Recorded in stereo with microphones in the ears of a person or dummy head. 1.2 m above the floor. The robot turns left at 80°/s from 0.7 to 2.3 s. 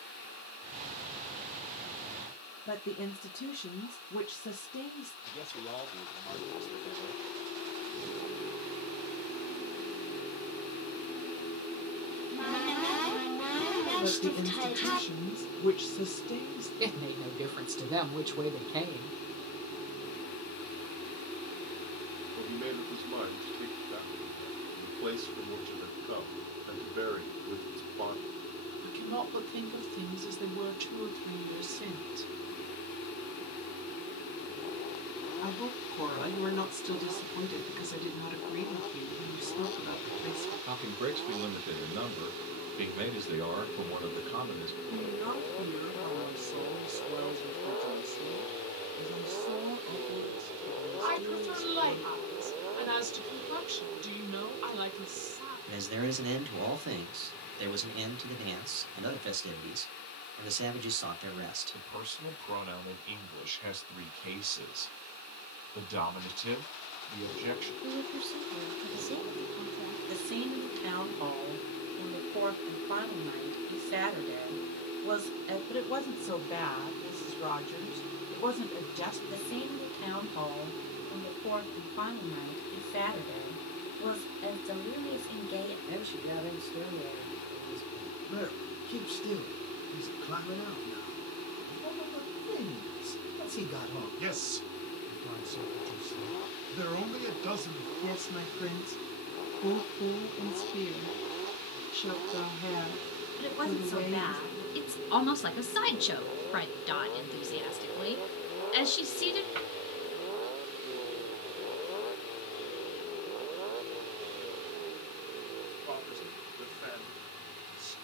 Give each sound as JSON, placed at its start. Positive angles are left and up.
{"t": 2.7, "sound": "a woman speaking", "side_deg": 50, "distance_m": 0.7}
{"t": 5.2, "sound": "a man speaking", "side_deg": 35, "distance_m": 0.7}
{"t": 12.1, "sound": "a cupboard door", "side_deg": 10, "distance_m": 0.6}
{"t": 14.0, "sound": "a woman speaking", "side_deg": 65, "distance_m": 1.1}
{"t": 16.8, "sound": "a woman speaking", "side_deg": -10, "distance_m": 0.6}
{"t": 22.4, "sound": "a man speaking", "side_deg": -60, "distance_m": 1.0}
{"t": 28.8, "sound": "a woman speaking", "side_deg": -60, "distance_m": 1.3}
{"t": 35.4, "sound": "a woman speaking", "side_deg": 60, "distance_m": 1.3}
{"t": 40.7, "sound": "a man speaking", "side_deg": -40, "distance_m": 1.0}
{"t": 44.9, "sound": "a woman speaking", "side_deg": -60, "distance_m": 0.9}
{"t": 51.0, "sound": "a woman speaking", "side_deg": -70, "distance_m": 1.2}
{"t": 55.7, "sound": "a man speaking", "side_deg": -75, "distance_m": 1.1}
{"t": 61.7, "sound": "a man speaking", "side_deg": -60, "distance_m": 1.4}
{"t": 67.8, "sound": "a woman speaking", "side_deg": -65, "distance_m": 0.7}
{"t": 70.1, "sound": "a woman speaking", "side_deg": -60, "distance_m": 1.2}
{"t": 75.7, "sound": "a woman speaking", "side_deg": 35, "distance_m": 0.9}
{"t": 79.3, "sound": "a woman speaking", "side_deg": 45, "distance_m": 1.1}
{"t": 85.8, "sound": "a man speaking", "side_deg": -45, "distance_m": 1.3}
{"t": 88.3, "sound": "a man speaking", "side_deg": 30, "distance_m": 0.8}
{"t": 94.2, "sound": "a man speaking", "side_deg": -65, "distance_m": 1.3}
{"t": 98.0, "sound": "a woman speaking", "side_deg": 30, "distance_m": 0.6}
{"t": 103.4, "sound": "a woman speaking", "side_deg": 55, "distance_m": 1.0}
{"t": 104.8, "sound": "a woman speaking", "side_deg": 50, "distance_m": 0.6}
{"t": 109.5, "sound": "a cupboard door", "side_deg": -45, "distance_m": 1.2}
{"t": 115.8, "sound": "a man speaking", "side_deg": -45, "distance_m": 1.0}